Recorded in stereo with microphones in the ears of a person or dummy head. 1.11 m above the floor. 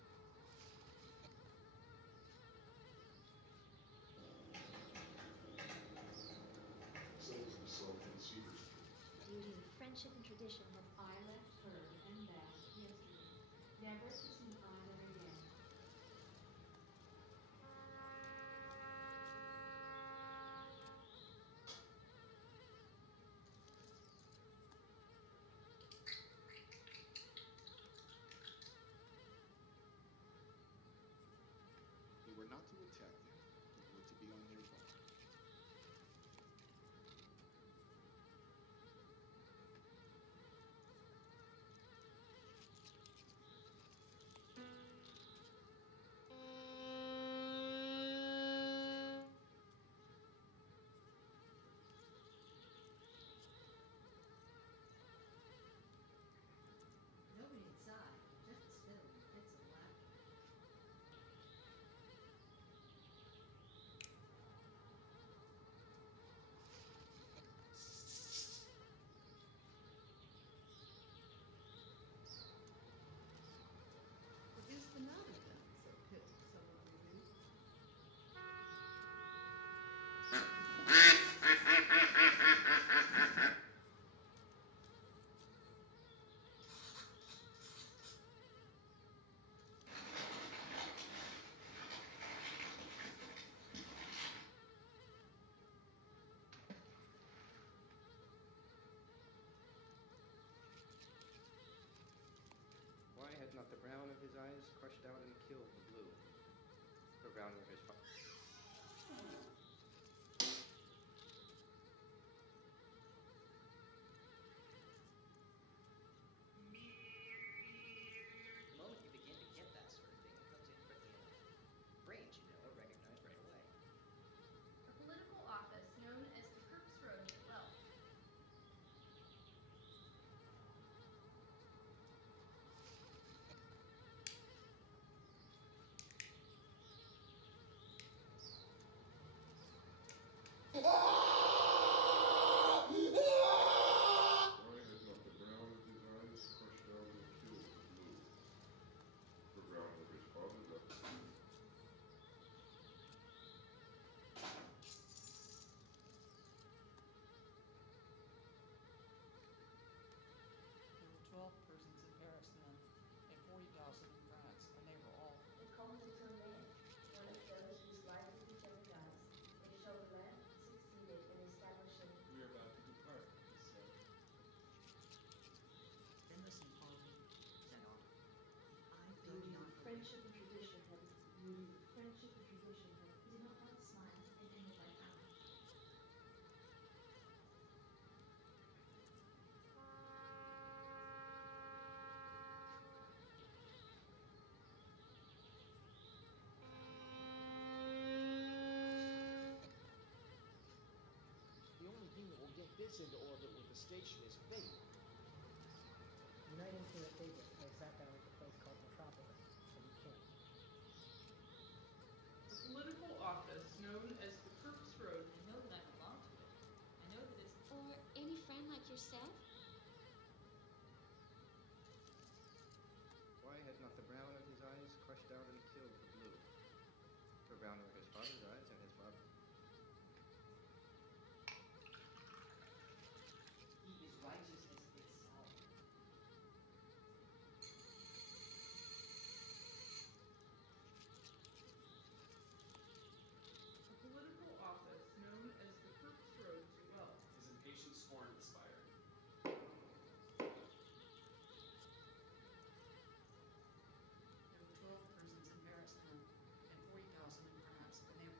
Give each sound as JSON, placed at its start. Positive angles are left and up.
{"t": 4.2, "sound": "typing on a keyboard", "side_deg": -10, "distance_m": 4.0}
{"t": 7.2, "sound": "a man speaking", "side_deg": -40, "distance_m": 4.5}
{"t": 9.2, "sound": "a woman speaking", "side_deg": 10, "distance_m": 1.1}
{"t": 11.0, "sound": "a woman speaking", "side_deg": -30, "distance_m": 2.5}
{"t": 17.6, "sound": "a trumpet", "side_deg": 25, "distance_m": 2.0}
{"t": 21.7, "sound": "a snare drum", "side_deg": -25, "distance_m": 4.0}
{"t": 25.8, "sound": "chewing", "side_deg": 10, "distance_m": 2.0}
{"t": 32.2, "sound": "a man speaking", "side_deg": 15, "distance_m": 0.6}
{"t": 44.6, "sound": "a piano", "side_deg": -45, "distance_m": 0.9}
{"t": 46.3, "sound": "a violin", "side_deg": 30, "distance_m": 0.5}
{"t": 57.3, "sound": "a woman speaking", "side_deg": -60, "distance_m": 1.5}
{"t": 64.0, "sound": "a finger snap", "side_deg": 35, "distance_m": 0.5}
{"t": 67.7, "sound": "a dropped coin", "side_deg": -25, "distance_m": 4.0}
{"t": 74.6, "sound": "a woman speaking", "side_deg": -60, "distance_m": 1.1}
{"t": 78.3, "sound": "a trumpet", "side_deg": -70, "distance_m": 2.5}
{"t": 80.3, "sound": "a bird", "side_deg": 20, "distance_m": 0.8}
{"t": 86.6, "sound": "writing", "side_deg": 5, "distance_m": 2.5}
{"t": 89.9, "sound": "crumpling", "side_deg": -50, "distance_m": 3.0}
{"t": 96.5, "sound": "a splash", "side_deg": -45, "distance_m": 1.2}
{"t": 103.2, "sound": "a man speaking", "side_deg": 5, "distance_m": 0.6}
{"t": 108.0, "sound": "a cupboard door", "side_deg": -55, "distance_m": 2.0}
{"t": 110.4, "sound": "a snare drum", "side_deg": -15, "distance_m": 0.6}
{"t": 116.5, "sound": "singing", "side_deg": -50, "distance_m": 2.5}
{"t": 118.7, "sound": "a man speaking", "side_deg": 5, "distance_m": 1.3}
{"t": 124.9, "sound": "a woman speaking", "side_deg": -85, "distance_m": 1.7}
{"t": 127.3, "sound": "a finger snap", "side_deg": 50, "distance_m": 0.7}
{"t": 134.3, "sound": "a crack", "side_deg": 50, "distance_m": 0.7}
{"t": 140.7, "sound": "a scream", "side_deg": -30, "distance_m": 0.8}
{"t": 144.6, "sound": "a man speaking", "side_deg": -35, "distance_m": 1.6}
{"t": 150.9, "sound": "a door slam", "side_deg": -35, "distance_m": 1.6}
{"t": 154.8, "sound": "keys jangling", "side_deg": 40, "distance_m": 0.9}
{"t": 161.0, "sound": "a woman speaking", "side_deg": 30, "distance_m": 0.7}
{"t": 165.6, "sound": "a woman speaking", "side_deg": -30, "distance_m": 4.5}
{"t": 172.3, "sound": "a man speaking", "side_deg": -35, "distance_m": 2.5}
{"t": 176.3, "sound": "a man speaking", "side_deg": -60, "distance_m": 1.0}
{"t": 179.2, "sound": "a woman speaking", "side_deg": 5, "distance_m": 1.6}
{"t": 181.3, "sound": "a woman speaking", "side_deg": -40, "distance_m": 1.3}
{"t": 183.2, "sound": "a woman speaking", "side_deg": -25, "distance_m": 3.5}
{"t": 189.7, "sound": "a trumpet", "side_deg": -30, "distance_m": 1.0}
{"t": 196.6, "sound": "a violin", "side_deg": -70, "distance_m": 0.8}
{"t": 201.8, "sound": "a man speaking", "side_deg": 25, "distance_m": 0.6}
{"t": 206.5, "sound": "a man speaking", "side_deg": -5, "distance_m": 0.7}
{"t": 212.5, "sound": "a woman speaking", "side_deg": 0, "distance_m": 1.8}
{"t": 215.3, "sound": "a man speaking", "side_deg": 25, "distance_m": 1.9}
{"t": 217.7, "sound": "a woman speaking", "side_deg": 30, "distance_m": 0.7}
{"t": 223.4, "sound": "a man speaking", "side_deg": -15, "distance_m": 0.6}
{"t": 228.1, "sound": "a clink", "side_deg": -50, "distance_m": 1.1}
{"t": 231.5, "sound": "a clink", "side_deg": -10, "distance_m": 0.8}
{"t": 233.8, "sound": "a man speaking", "side_deg": -35, "distance_m": 3.5}
{"t": 237.6, "sound": "a dropped coin", "side_deg": -25, "distance_m": 3.5}
{"t": 243.9, "sound": "a woman speaking", "side_deg": -40, "distance_m": 0.8}
{"t": 247.3, "sound": "a man speaking", "side_deg": -30, "distance_m": 4.0}
{"t": 249.4, "sound": "knocking", "side_deg": -10, "distance_m": 0.6}
{"t": 254.5, "sound": "a woman speaking", "side_deg": -65, "distance_m": 1.6}